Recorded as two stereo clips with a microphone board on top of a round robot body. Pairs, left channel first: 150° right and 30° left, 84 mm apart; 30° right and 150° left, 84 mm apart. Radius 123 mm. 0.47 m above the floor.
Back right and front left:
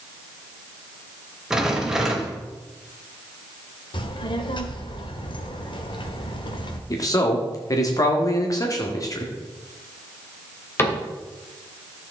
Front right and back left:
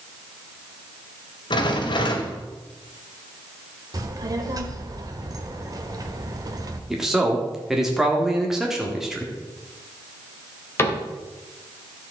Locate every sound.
1.5 s a rattle: 55° right, 1.7 m
3.9 s a child speaking: 170° right, 1.7 m
6.9 s a man speaking: 130° right, 1.7 m
10.8 s a cupboard door: 90° right, 2.5 m